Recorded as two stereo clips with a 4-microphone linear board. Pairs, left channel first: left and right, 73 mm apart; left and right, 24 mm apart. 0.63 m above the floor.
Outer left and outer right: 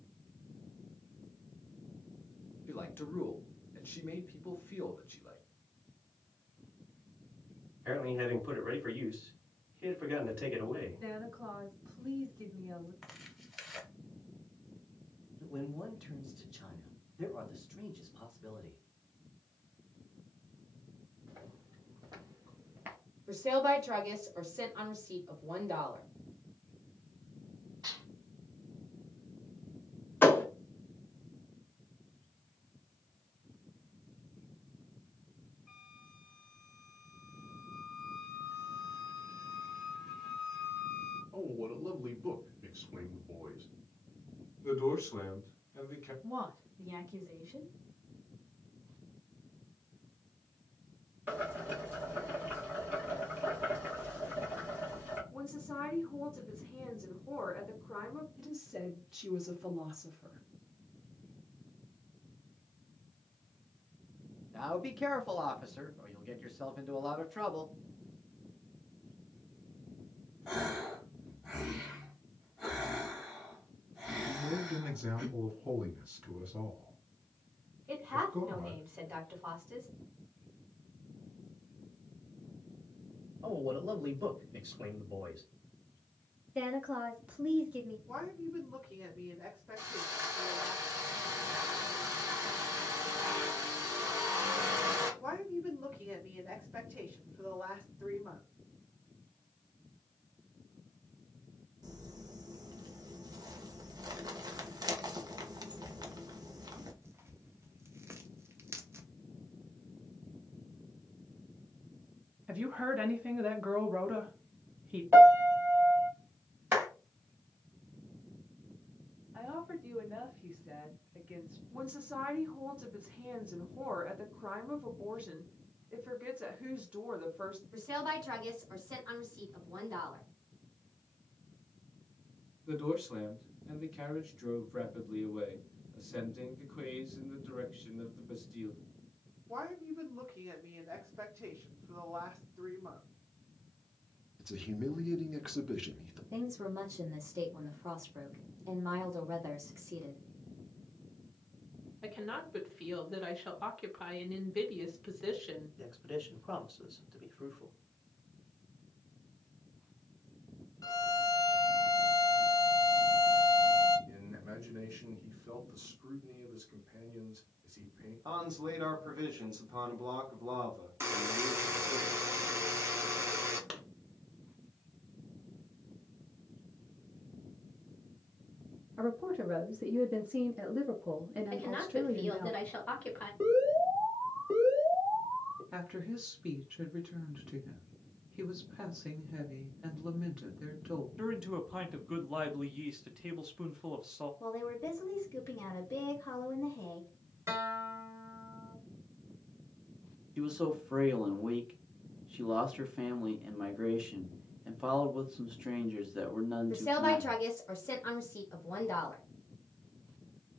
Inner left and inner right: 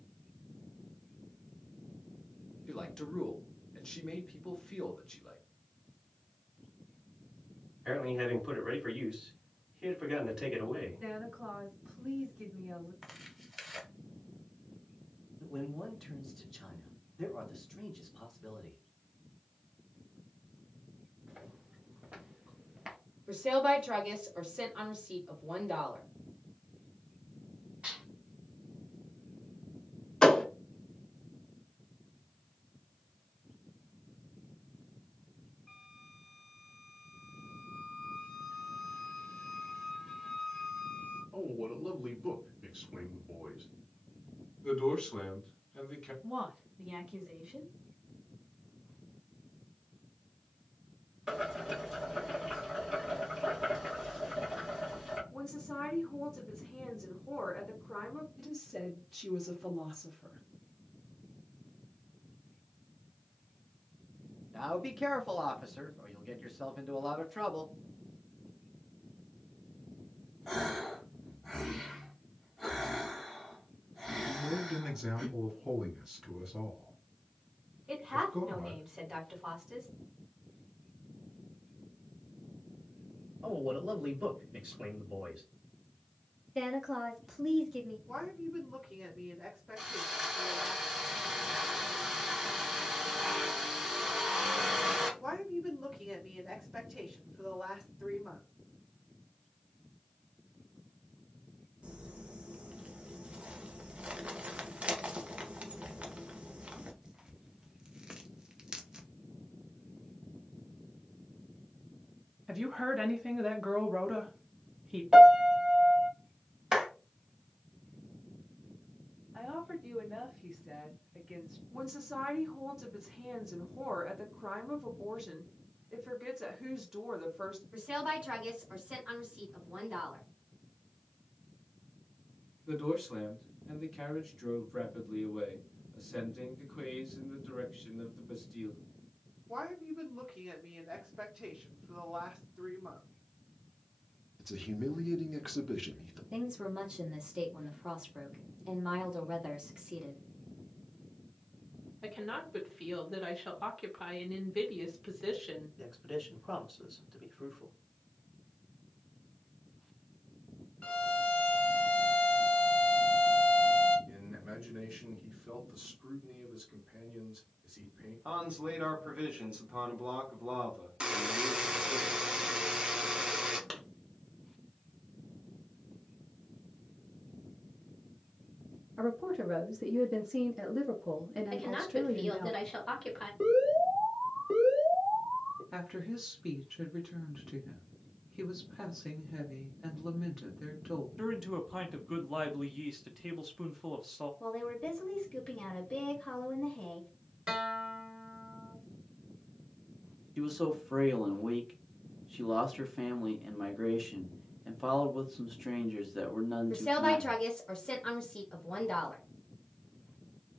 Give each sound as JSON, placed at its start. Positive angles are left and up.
{"t": 2.7, "sound": "a man speaking", "side_deg": 30, "distance_m": 0.8}
{"t": 7.8, "sound": "a man speaking", "side_deg": -25, "distance_m": 1.8}
{"t": 11.0, "sound": "a woman speaking", "side_deg": -65, "distance_m": 1.9}
{"t": 13.0, "sound": "tearing paper", "side_deg": 0, "distance_m": 0.6}
{"t": 15.4, "sound": "a man speaking", "side_deg": -5, "distance_m": 1.0}
{"t": 21.3, "sound": "footsteps", "side_deg": -70, "distance_m": 2.0}
{"t": 23.3, "sound": "a woman speaking", "side_deg": -50, "distance_m": 1.7}
{"t": 27.8, "sound": "dishes clattering", "side_deg": -65, "distance_m": 2.0}
{"t": 30.2, "sound": "a thud", "side_deg": 30, "distance_m": 0.7}
{"t": 35.7, "sound": "a flute", "side_deg": -5, "distance_m": 0.9}
{"t": 41.3, "sound": "a man speaking", "side_deg": -45, "distance_m": 1.3}
{"t": 44.6, "sound": "a man speaking", "side_deg": 35, "distance_m": 1.1}
{"t": 46.2, "sound": "a woman speaking", "side_deg": -40, "distance_m": 1.1}
{"t": 51.3, "sound": "boiling", "side_deg": -25, "distance_m": 1.4}
{"t": 55.3, "sound": "a woman speaking", "side_deg": 0, "distance_m": 0.9}
{"t": 58.4, "sound": "a woman speaking", "side_deg": -5, "distance_m": 1.2}
{"t": 64.5, "sound": "a man speaking", "side_deg": 0, "distance_m": 0.5}
{"t": 70.5, "sound": "a gasp", "side_deg": -5, "distance_m": 1.3}
{"t": 74.3, "sound": "a man speaking", "side_deg": -25, "distance_m": 2.0}
{"t": 77.9, "sound": "a woman speaking", "side_deg": -25, "distance_m": 1.9}
{"t": 83.4, "sound": "a man speaking", "side_deg": -50, "distance_m": 1.7}
{"t": 86.5, "sound": "a woman speaking", "side_deg": -15, "distance_m": 0.9}
{"t": 88.1, "sound": "a woman speaking", "side_deg": -25, "distance_m": 1.4}
{"t": 89.8, "sound": "sawing", "side_deg": -35, "distance_m": 1.7}
{"t": 95.2, "sound": "a woman speaking", "side_deg": -25, "distance_m": 1.5}
{"t": 101.8, "sound": "crumpling", "side_deg": -60, "distance_m": 0.7}
{"t": 107.0, "sound": "tearing paper", "side_deg": -35, "distance_m": 0.5}
{"t": 112.5, "sound": "a woman speaking", "side_deg": -15, "distance_m": 0.6}
{"t": 115.1, "sound": "a piano", "side_deg": -30, "distance_m": 1.3}
{"t": 116.7, "sound": "a clap", "side_deg": -30, "distance_m": 1.4}
{"t": 119.3, "sound": "a woman speaking", "side_deg": -20, "distance_m": 1.1}
{"t": 121.7, "sound": "a woman speaking", "side_deg": -15, "distance_m": 0.8}
{"t": 127.7, "sound": "a woman speaking", "side_deg": -60, "distance_m": 2.0}
{"t": 132.7, "sound": "a man speaking", "side_deg": -5, "distance_m": 1.3}
{"t": 139.5, "sound": "a woman speaking", "side_deg": -35, "distance_m": 1.1}
{"t": 144.4, "sound": "a man speaking", "side_deg": -5, "distance_m": 0.6}
{"t": 146.3, "sound": "a woman speaking", "side_deg": -40, "distance_m": 1.1}
{"t": 152.0, "sound": "a woman speaking", "side_deg": 0, "distance_m": 0.8}
{"t": 155.8, "sound": "a man speaking", "side_deg": -10, "distance_m": 1.4}
{"t": 160.8, "sound": "a violin", "side_deg": 55, "distance_m": 0.5}
{"t": 164.1, "sound": "a man speaking", "side_deg": -45, "distance_m": 1.8}
{"t": 168.2, "sound": "a man speaking", "side_deg": -60, "distance_m": 1.2}
{"t": 171.0, "sound": "a buzzer", "side_deg": -35, "distance_m": 0.8}
{"t": 173.7, "sound": "a clap", "side_deg": -5, "distance_m": 0.9}
{"t": 179.0, "sound": "a woman speaking", "side_deg": -15, "distance_m": 0.7}
{"t": 181.5, "sound": "a woman speaking", "side_deg": 20, "distance_m": 1.1}
{"t": 183.4, "sound": "an alarm", "side_deg": -40, "distance_m": 1.0}
{"t": 185.7, "sound": "a woman speaking", "side_deg": -10, "distance_m": 0.7}
{"t": 191.2, "sound": "a man speaking", "side_deg": -10, "distance_m": 0.5}
{"t": 194.4, "sound": "a woman speaking", "side_deg": 35, "distance_m": 0.8}
{"t": 197.5, "sound": "a guitar", "side_deg": -35, "distance_m": 0.7}
{"t": 200.4, "sound": "a man speaking", "side_deg": -10, "distance_m": 0.7}
{"t": 206.7, "sound": "a woman speaking", "side_deg": 25, "distance_m": 0.7}